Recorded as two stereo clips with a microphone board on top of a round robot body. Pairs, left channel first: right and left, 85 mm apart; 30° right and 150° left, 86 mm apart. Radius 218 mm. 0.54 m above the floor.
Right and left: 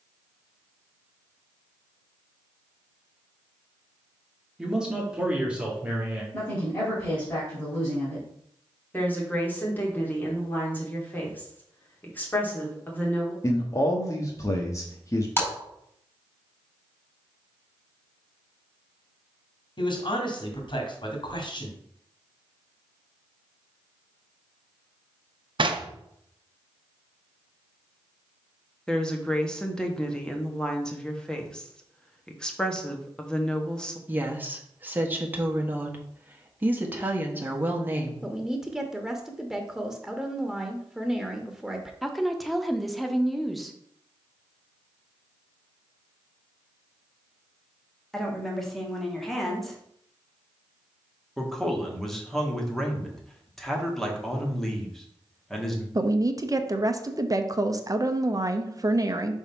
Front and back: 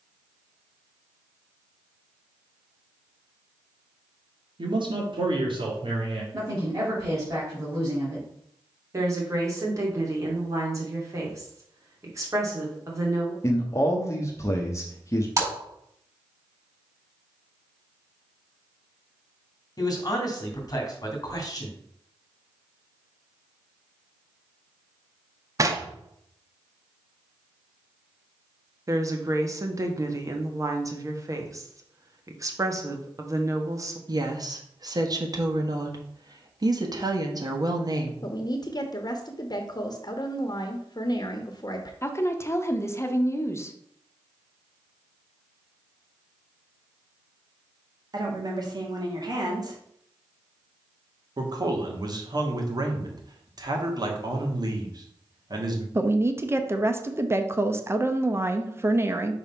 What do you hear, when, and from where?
4.6 s a man speaking: 175° left, 2.0 m; by 6.2 s 165° left, 3 m
6.3 s a woman speaking: 155° right, 3 m
8.9 s a woman speaking: 160° right, 2.5 m
13.4 s a man speaking: 65° right, 1.3 m
15.4 s a splash: 155° right, 4 m
19.8 s a man speaking: 75° right, 2.5 m
25.6 s knocking: 100° left, 1.0 m
28.9 s a woman speaking: 170° right, 1.5 m
34.1 s a woman speaking: 150° left, 1.6 m
38.2 s a woman speaking: 5° left, 1.0 m
42.0 s a woman speaking: straight ahead, 1.1 m
48.1 s a woman speaking: straight behind, 1.8 m
51.4 s a man speaking: 175° right, 1.8 m
56.0 s a woman speaking: 105° left, 1.0 m